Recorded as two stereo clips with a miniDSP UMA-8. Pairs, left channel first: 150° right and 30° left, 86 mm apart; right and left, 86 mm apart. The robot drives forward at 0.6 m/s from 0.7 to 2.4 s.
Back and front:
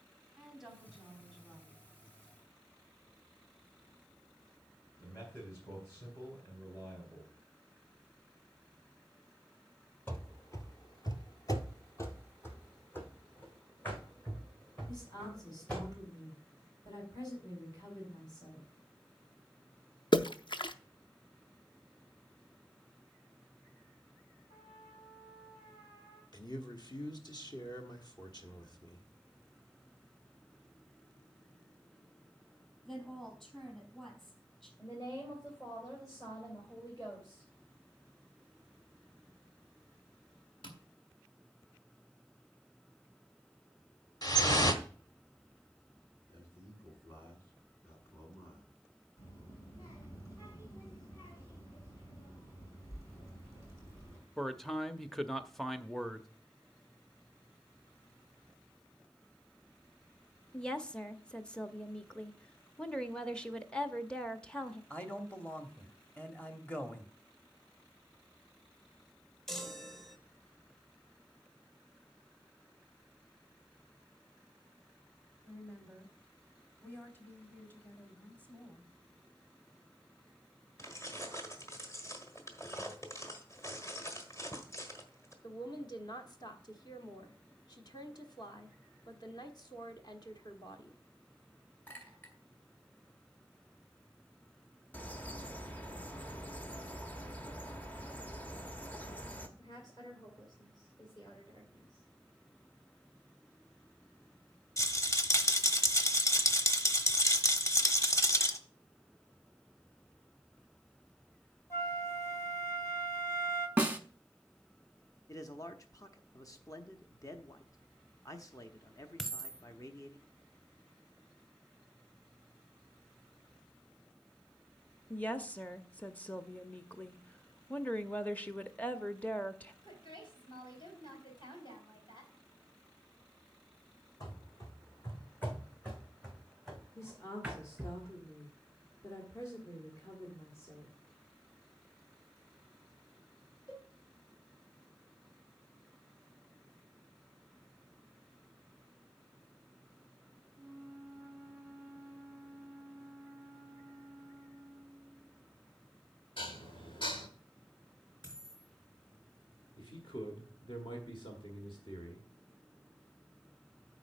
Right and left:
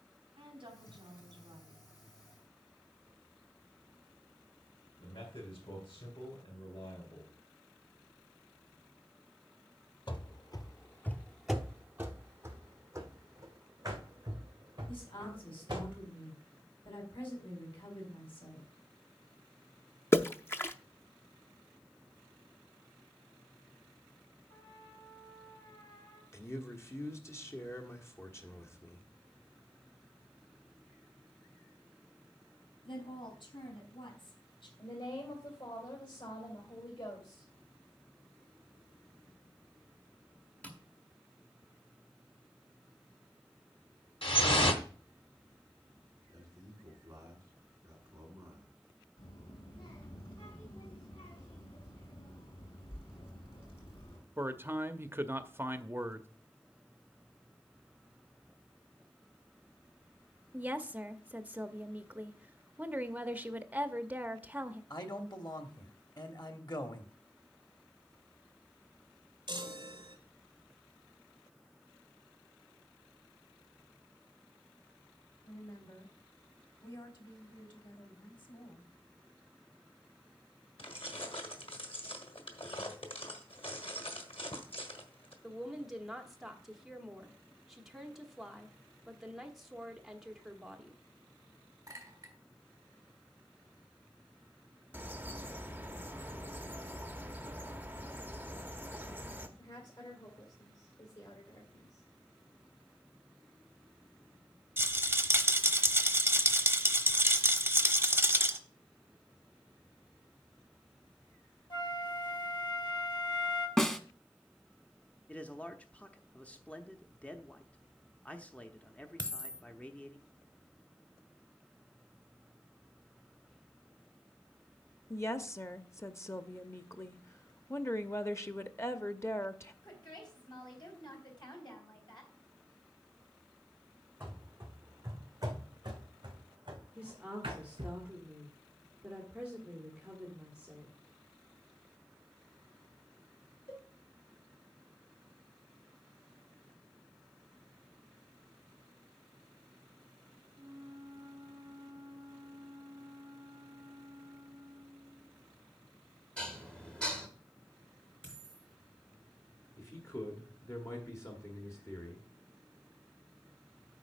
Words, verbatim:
and double challenge run. The method is both simple and reliable. This answer startled me, but I presently recovered myself. And you've refused to share my fortune with me. Then all turn at once. In the name of the Father, the Son, and the Holy Ghost. As the eagle flies, about twelve miles. For a time he could not find words. Yes, sir, said Sylvia meekly, wondering whether she would ever dare tell him. I don't belong here, and I'm going. Remember, we are to be here together once more. The woman did not stop to hear more. She turned to fly, but the knight's sword entered her body. Perhaps utter hopelessness is the utter darkness. It is a large pocket of a splendid dead white, isolated on every side by radiating. Yes, sir, said Sylvia meekly, wondering whether she would ever dare t- Good gracious, Molly, don't knock the town down like that. This answer startled me, but I presently recovered myself. If he could, there might be something in his theory.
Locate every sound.
0.4 s a woman speaking: 115° left, 3.5 m; by 1.8 s 125° left, 4 m
5.0 s a man speaking: 100° right, 4.5 m
10.1 s running footsteps: 90° right, 1.0 m; by 15.9 s 135° left, 4 m
14.9 s a woman speaking: 110° right, 5 m
20.1 s a splash: 150° right, 0.5 m
24.5 s a trumpet: 105° right, 5 m
26.3 s a man speaking: 140° right, 1.4 m
32.9 s a woman speaking: 70° right, 4.5 m
34.8 s a woman speaking: 100° right, 3 m
40.6 s tapping: 160° right, 1.9 m
44.2 s dripping: 105° right, 1.0 m
46.3 s a man speaking: 150° left, 4.5 m
49.2 s a child speaking: 100° right, 5 m
54.4 s a man speaking: 125° left, 0.6 m
60.5 s a woman speaking: 145° left, 0.7 m
64.9 s a man speaking: 80° right, 1.2 m
69.5 s a chime: 125° left, 1.1 m
75.5 s a woman speaking: 80° right, 1.9 m
80.8 s keys jangling: 95° right, 1.4 m
85.4 s a woman speaking: 175° left, 1.3 m
91.9 s a clink: 145° left, 2 m
94.9 s a bird: 150° left, 1.0 m
99.6 s a woman speaking: 110° right, 2.5 m
104.8 s a rattle: 155° left, 0.8 m
111.7 s a flute: 100° right, 1.7 m
113.8 s a snare drum: 15° right, 0.8 m
115.3 s a man speaking: 155° right, 0.7 m
119.2 s a dropped coin: 125° left, 0.9 m
125.1 s a woman speaking: 95° right, 0.7 m
129.8 s a woman speaking: 125° right, 4 m
134.2 s running footsteps: 160° left, 2.5 m; by 137.9 s 110° left, 3.5 m
136.9 s a woman speaking: 165° left, 1.7 m
143.7 s a cowbell: 100° right, 4.5 m
150.5 s a flute: 100° left, 2.5 m
156.4 s dishes clattering: 170° right, 1.6 m
158.2 s a dropped coin: 105° right, 5 m
159.8 s a man speaking: 140° right, 1.6 m